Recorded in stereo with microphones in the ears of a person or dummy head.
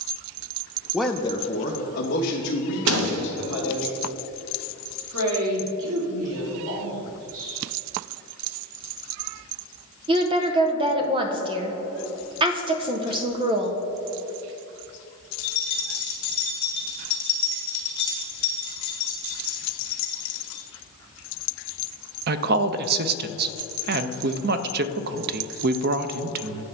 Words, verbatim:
When, therefore, a motion to recommit the financial Pray give me an omelet. You had better go to bed at once, dear. Ask Dixon for some gruel. I called assistance, and with much difficulty we brought him to him.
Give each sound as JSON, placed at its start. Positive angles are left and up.
{"t": 0.9, "sound": "a man speaking", "side_deg": -5, "distance_m": 0.5}
{"t": 2.9, "sound": "a door slam", "side_deg": -85, "distance_m": 0.9}
{"t": 5.1, "sound": "a man speaking", "side_deg": -80, "distance_m": 2.5}
{"t": 10.1, "sound": "a woman speaking", "side_deg": -25, "distance_m": 0.7}
{"t": 15.4, "sound": "keys jangling", "side_deg": 85, "distance_m": 1.5}
{"t": 22.3, "sound": "a woman speaking", "side_deg": -55, "distance_m": 0.5}